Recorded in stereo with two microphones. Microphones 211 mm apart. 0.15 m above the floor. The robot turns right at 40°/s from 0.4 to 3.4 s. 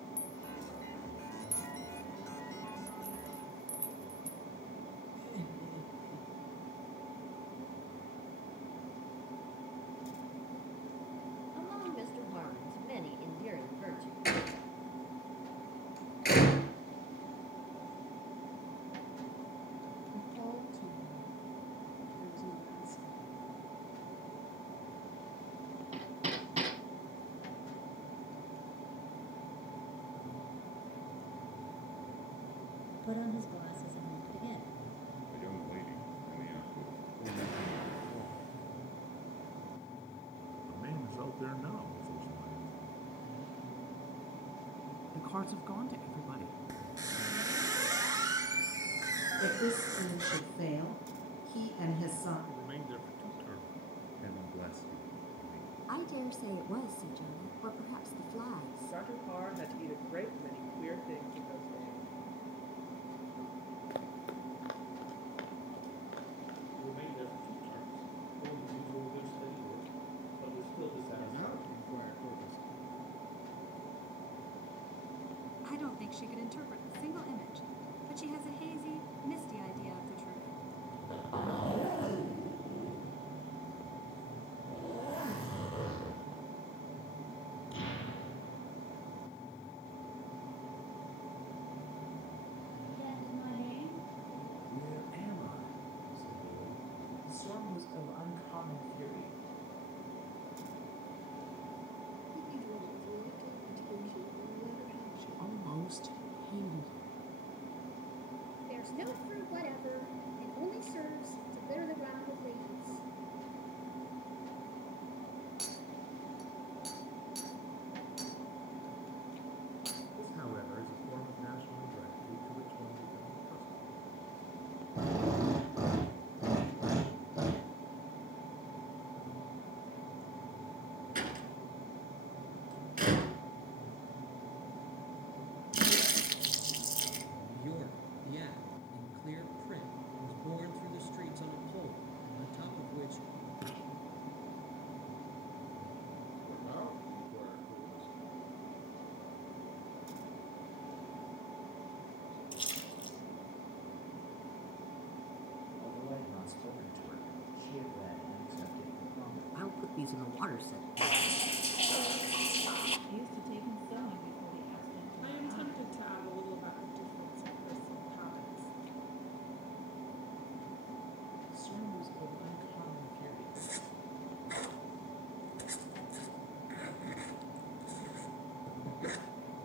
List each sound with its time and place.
0.2 s a rattle: 25° left (ahead or behind), 1.0 m; by 4.4 s 35° right (ahead or behind), 1.0 m
5.2 s laughter: 30° right (ahead or behind), 2.5 m
11.6 s a woman speaking: 5° right (ahead or behind), 4 m
14.2 s a door slam: 50° left (ahead or behind), 2.5 m
20.1 s a woman speaking: 15° left (ahead or behind), 3 m
25.9 s hammering: 30° right (ahead or behind), 9 m
32.9 s a woman speaking: 25° left (ahead or behind), 2.5 m
35.3 s a man speaking: 50° left (ahead or behind), 2.5 m
37.2 s an explosion: 35° left (ahead or behind), 9 m
40.7 s a man speaking: 10° right (ahead or behind), 1.4 m
45.1 s a woman speaking: 10° right (ahead or behind), 1.1 m
46.7 s a squeak: 15° right (ahead or behind), 0.5 m
49.4 s a woman speaking: 80° left, 4.5 m
52.5 s a man speaking: 5° right (ahead or behind), 1.6 m
54.2 s a man speaking: 50° left (ahead or behind), 2.0 m
55.9 s a woman speaking: 20° left (ahead or behind), 1.3 m
58.9 s a woman speaking: 5° left (ahead or behind), 2.5 m
63.9 s running footsteps: 55° left (ahead or behind), 0.9 m; by 66.7 s 80° left, 3.5 m
66.8 s a man speaking: 35° left (ahead or behind), 7.5 m
71.2 s a man speaking: 40° left (ahead or behind), 1.5 m
75.6 s a woman speaking: centre (ahead or behind), 1.4 m
80.9 s a zipper: 25° left (ahead or behind), 4.5 m
87.7 s an explosion: 70° left (ahead or behind), 3.5 m
93.0 s a woman speaking: 50° left (ahead or behind), 3.5 m
94.7 s a man speaking: 60° left (ahead or behind), 6 m
97.2 s a woman speaking: 10° left (ahead or behind), 6 m
102.3 s a woman speaking: 35° right (ahead or behind), 3.5 m
105.2 s a woman speaking: 20° right (ahead or behind), 1.1 m
108.7 s a woman speaking: 40° right (ahead or behind), 2.5 m
115.6 s a clink: centre (ahead or behind), 3.5 m
120.2 s a man speaking: 10° right (ahead or behind), 2 m
125.0 s a drill: 15° right (ahead or behind), 4.5 m
131.2 s a door slam: 40° right (ahead or behind), 1.8 m
135.7 s a crack: 45° right (ahead or behind), 0.8 m
137.4 s a man speaking: 50° right (ahead or behind), 2 m
143.6 s writing: 15° right (ahead or behind), 3 m
146.4 s a man speaking: 65° left (ahead or behind), 4.5 m
152.5 s a splash: 25° left (ahead or behind), 2 m
155.8 s a man speaking: 15° left (ahead or behind), 6.5 m
159.6 s a man speaking: 10° left (ahead or behind), 1.2 m
161.0 s dripping: 30° left (ahead or behind), 0.6 m
163.1 s a woman speaking: 40° right (ahead or behind), 4 m
165.2 s a woman speaking: 30° left (ahead or behind), 2.5 m
171.5 s a woman speaking: 45° right (ahead or behind), 1.8 m
173.6 s a zipper: 55° left (ahead or behind), 1.5 m